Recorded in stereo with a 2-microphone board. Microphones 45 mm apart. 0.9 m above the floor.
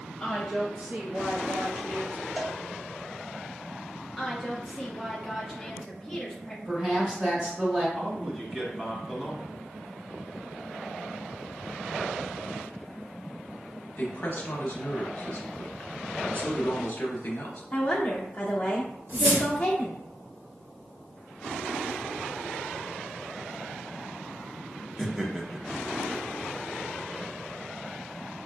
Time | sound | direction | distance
0.2 | a woman speaking | centre (ahead or behind) | 0.7 m
2.4 | a cowbell | 5° right (ahead or behind) | 0.6 m
4.2 | a woman speaking | centre (ahead or behind) | 1.3 m
6.7 | a woman speaking | 30° right (ahead or behind) | 2.0 m
8.0 | a man speaking | 10° right (ahead or behind) | 1.5 m
14.0 | a woman speaking | 50° left (ahead or behind) | 0.9 m
17.7 | a woman speaking | 20° left (ahead or behind) | 0.7 m
19.1 | a whoosh | 50° right (ahead or behind) | 1.1 m
25.0 | laughter | 10° right (ahead or behind) | 0.7 m